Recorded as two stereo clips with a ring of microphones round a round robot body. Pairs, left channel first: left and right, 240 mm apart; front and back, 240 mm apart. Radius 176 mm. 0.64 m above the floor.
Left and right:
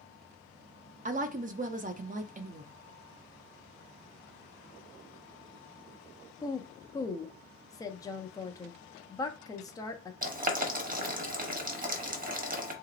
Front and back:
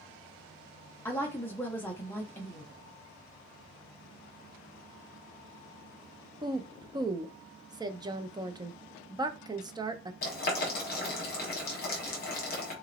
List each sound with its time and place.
1.1 s a woman speaking: 75° right, 0.6 m
6.4 s a woman speaking: 140° left, 0.5 m
10.2 s boiling: 45° right, 1.2 m